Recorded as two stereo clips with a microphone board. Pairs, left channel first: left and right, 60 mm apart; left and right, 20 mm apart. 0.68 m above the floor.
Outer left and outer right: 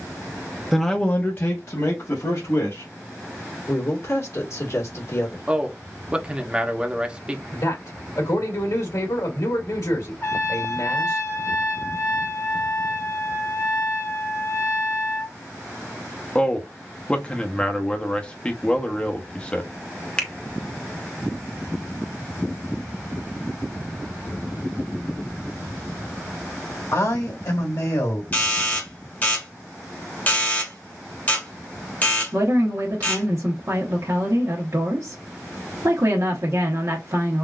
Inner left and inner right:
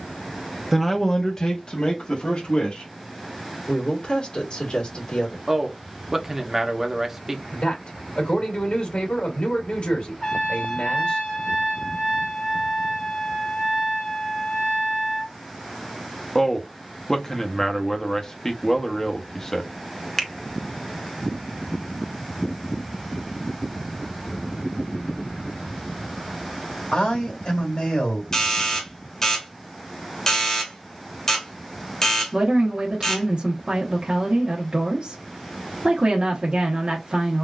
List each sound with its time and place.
0.7 s a man speaking: centre (ahead or behind), 0.6 m; by 2.9 s 70° left (ahead or behind), 1.6 m
3.7 s a woman speaking: 55° left (ahead or behind), 1.8 m
5.5 s a man speaking: 20° right (ahead or behind), 0.7 m
7.5 s a man speaking: 70° left (ahead or behind), 1.8 m
10.2 s a trumpet: 45° left (ahead or behind), 1.2 m
16.4 s a man speaking: 20° left (ahead or behind), 0.6 m
20.2 s a finger snap: 15° left (ahead or behind), 0.8 m
26.9 s a man speaking: 65° left (ahead or behind), 2 m
28.3 s a doorbell: 30° left (ahead or behind), 1.4 m
32.3 s a woman speaking: 55° right (ahead or behind), 1.0 m